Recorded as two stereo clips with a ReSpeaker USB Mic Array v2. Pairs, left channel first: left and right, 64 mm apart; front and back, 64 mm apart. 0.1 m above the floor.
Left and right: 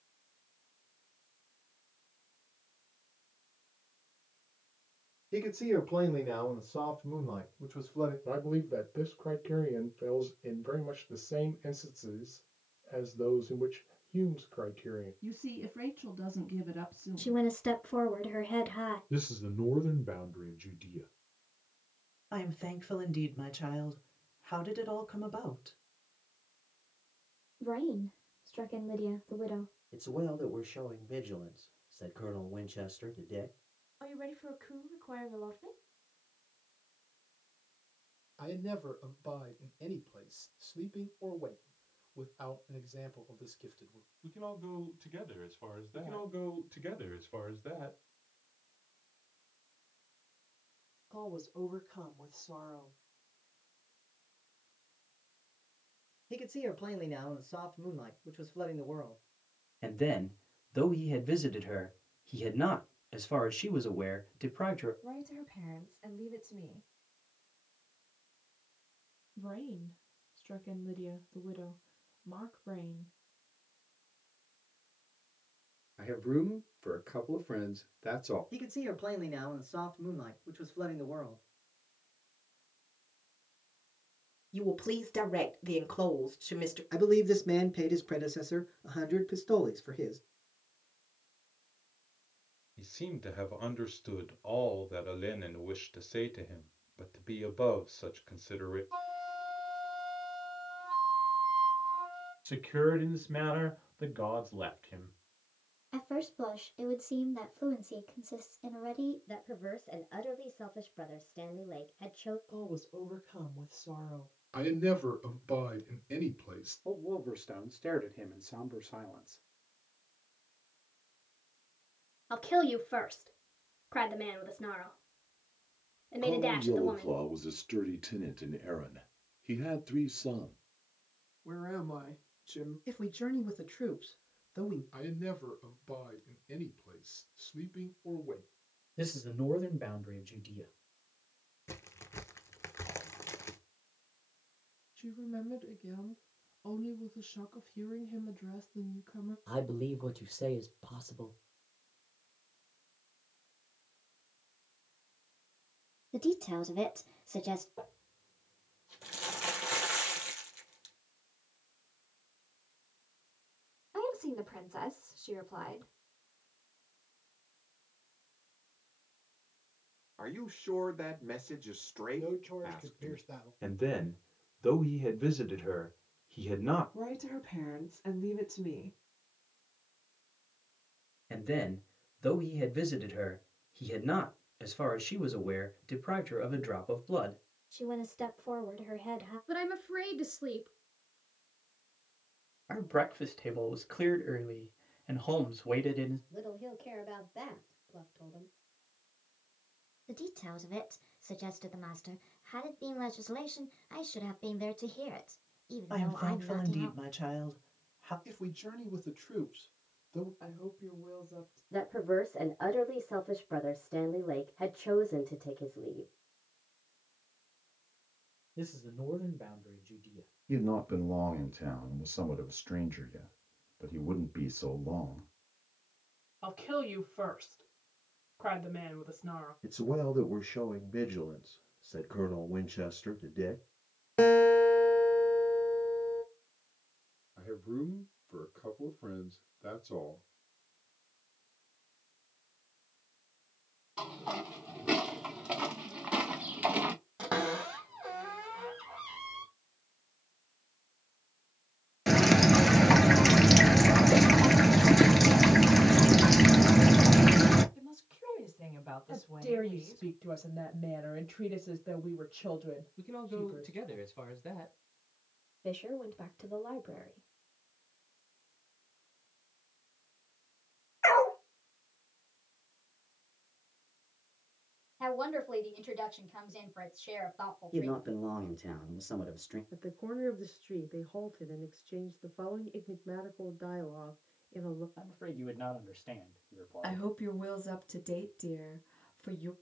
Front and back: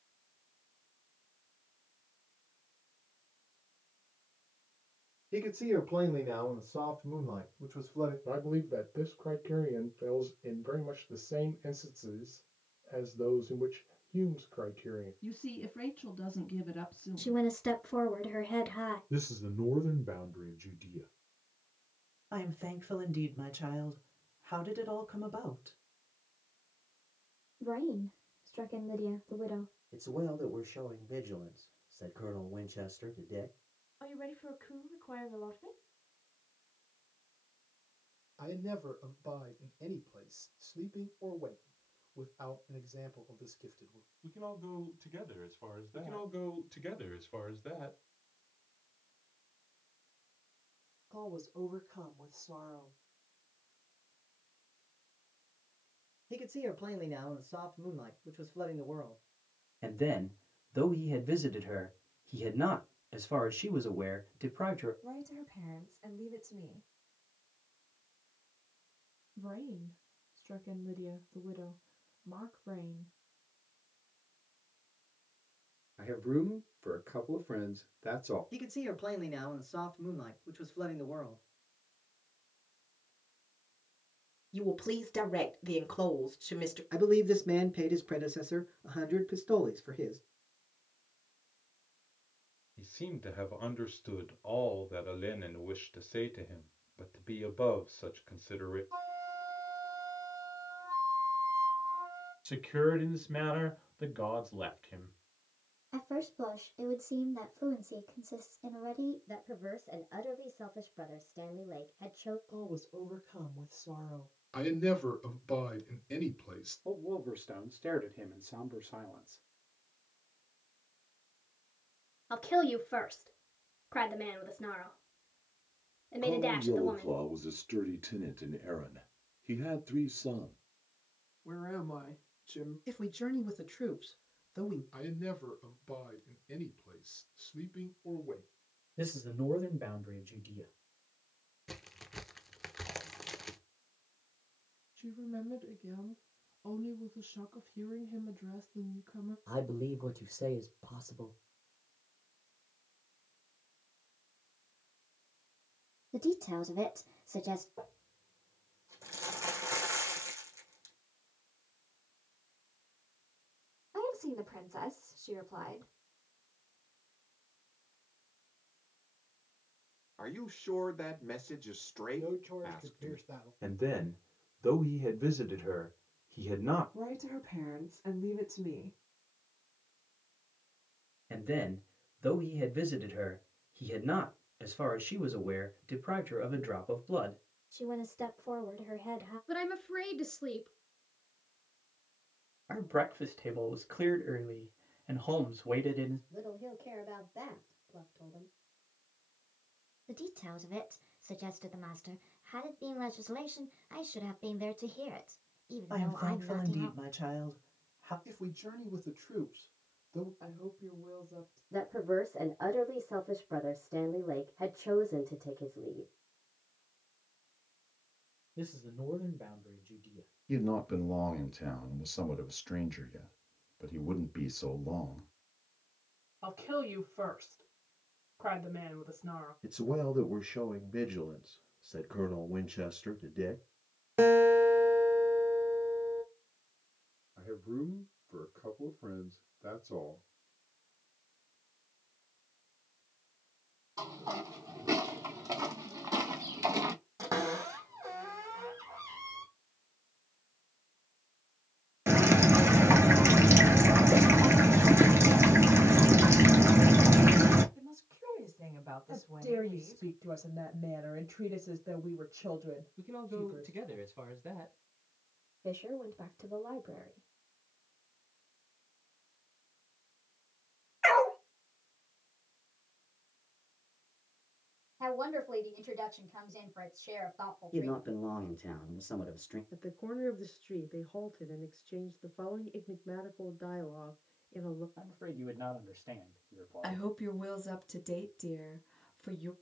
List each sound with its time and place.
5.3 s a man speaking: 165° right, 1.8 m; by 8.2 s straight behind, 4 m
8.2 s a man speaking: 175° right, 2.5 m
15.2 s a woman speaking: 50° right, 2 m
17.2 s a woman speaking: 55° left, 1.4 m
19.1 s a man speaking: 160° right, 3.5 m
22.3 s a woman speaking: 175° left, 2.5 m
27.6 s a woman speaking: 175° right, 3 m
29.9 s a man speaking: 170° right, 2.5 m
34.0 s a woman speaking: 15° right, 1.5 m
38.4 s a man speaking: 175° right, 3 m
44.2 s a man speaking: 160° right, 2.5 m
45.9 s a man speaking: 80° right, 1.7 m
51.1 s a woman speaking: 175° left, 4 m
56.3 s a man speaking: 165° left, 2.5 m
59.8 s a man speaking: 170° left, 1.9 m
65.0 s a woman speaking: 170° right, 4.5 m
69.4 s a woman speaking: 165° left, 2.5 m
76.0 s a man speaking: 160° right, 2 m
78.5 s a man speaking: 80° right, 1.6 m
84.5 s a woman speaking: 45° left, 1.7 m
86.9 s a man speaking: 175° left, 1.2 m
92.8 s a man speaking: 15° left, 1.3 m
98.9 s a flute: straight behind, 0.7 m
102.5 s a man speaking: 120° right, 1.7 m
105.9 s a woman speaking: 170° right, 4 m
109.3 s a woman speaking: 160° left, 2 m
112.5 s a woman speaking: 165° right, 2 m
114.5 s a man speaking: 65° right, 1.8 m
116.8 s a man speaking: 155° right, 1.4 m
122.3 s a woman speaking: 40° left, 1.2 m
126.2 s a man speaking: 165° right, 1.4 m
131.4 s a woman speaking: 30° right, 1.2 m
132.9 s a man speaking: 70° left, 1.2 m
134.9 s a man speaking: 40° left, 1.5 m
139.0 s a man speaking: 175° left, 2 m
141.7 s a crack: 85° left, 0.5 m
145.0 s a woman speaking: 155° left, 2 m
149.5 s a man speaking: 175° right, 3 m
156.1 s a woman speaking: 165° left, 3 m
157.8 s crumpling: 175° right, 3 m
163.9 s a woman speaking: 165° right, 3 m
170.2 s a man speaking: 65° right, 1.3 m
172.2 s a man speaking: straight behind, 1.7 m
173.6 s a man speaking: 170° right, 2 m
176.9 s a woman speaking: 175° left, 3 m
181.3 s a man speaking: 170° left, 2 m
187.7 s a woman speaking: 175° right, 2.5 m
189.5 s a woman speaking: 55° right, 1.1 m
192.7 s a man speaking: 170° left, 2 m
196.3 s a woman speaking: straight behind, 2.5 m
200.1 s a woman speaking: 150° left, 1.3 m
205.9 s a woman speaking: straight behind, 2.5 m
208.2 s a man speaking: 175° left, 2.5 m
210.4 s a woman speaking: 170° right, 3 m
211.7 s a woman speaking: 175° left, 3 m
218.6 s a man speaking: 145° right, 1.9 m
220.5 s a man speaking: 90° right, 1.4 m
226.4 s a woman speaking: 165° right, 3 m
229.6 s a man speaking: 135° left, 1.3 m
234.2 s a guitar: 145° left, 0.7 m
237.4 s a man speaking: straight behind, 2.5 m
244.0 s footsteps: 170° right, 2.5 m; by 247.0 s 150° right, 0.6 m
247.2 s a cupboard door: 165° right, 3 m
252.1 s dripping: 175° left, 0.6 m
257.8 s a woman speaking: 170° right, 3 m
259.1 s a woman speaking: 175° right, 3.5 m
263.0 s a man speaking: 160° left, 2 m
265.6 s a woman speaking: 175° left, 3 m
271.0 s a dog barking: 85° left, 0.6 m
275.0 s a woman speaking: 170° right, 3.5 m
277.7 s a man speaking: straight ahead, 1.1 m
279.7 s a woman speaking: 55° right, 1.3 m
285.0 s a man speaking: 170° left, 3.5 m
286.8 s a woman speaking: 75° left, 1.5 m